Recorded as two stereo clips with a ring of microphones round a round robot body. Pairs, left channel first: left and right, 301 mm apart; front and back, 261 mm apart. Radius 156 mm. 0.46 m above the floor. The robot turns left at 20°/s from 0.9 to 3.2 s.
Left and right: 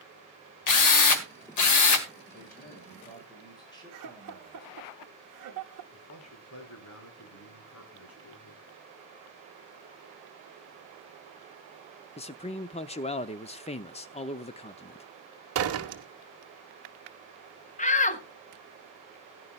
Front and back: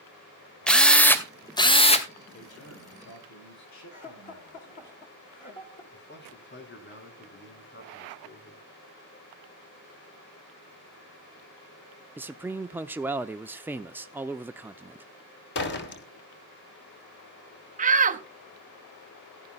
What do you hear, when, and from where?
0.7 s a drill: 85° left, 2 m; by 2.1 s 65° left, 2 m
2.3 s a man speaking: 30° left, 6.5 m; by 4.9 s 15° left, 6.5 m
3.9 s laughter: 60° right, 1.4 m
5.9 s a man speaking: 45° left, 4.5 m
12.2 s a man speaking: 110° left, 0.7 m
15.6 s a door slam: 50° right, 1.6 m
17.8 s a shout: 140° left, 1.6 m